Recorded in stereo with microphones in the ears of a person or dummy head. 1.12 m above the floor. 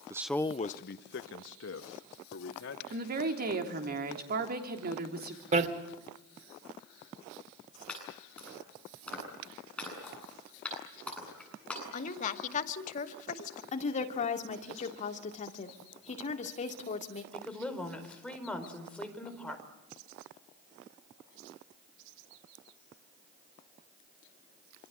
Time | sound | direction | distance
0.1 | a man speaking | 20° right (ahead or behind) | 0.5 m
2.9 | a woman speaking | 55° right (ahead or behind) | 3 m
5.5 | a bicycle bell | 35° right (ahead or behind) | 2.5 m
7.9 | chopping | 5° left (ahead or behind) | 9 m
11.9 | a woman speaking | 50° left (ahead or behind) | 2 m
13.7 | a woman speaking | 35° left (ahead or behind) | 2.5 m
17.3 | a woman speaking | centre (ahead or behind) | 4.5 m